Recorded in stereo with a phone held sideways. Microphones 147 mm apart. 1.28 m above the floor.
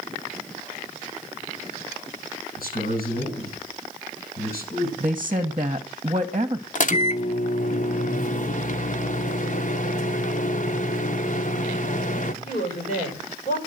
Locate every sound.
2.6 s a man speaking: 65° left (ahead or behind), 9 m
5.0 s a woman speaking: 35° right (ahead or behind), 1.2 m
6.8 s a microwave: 60° left (ahead or behind), 0.9 m
12.4 s a woman speaking: 55° left (ahead or behind), 5.5 m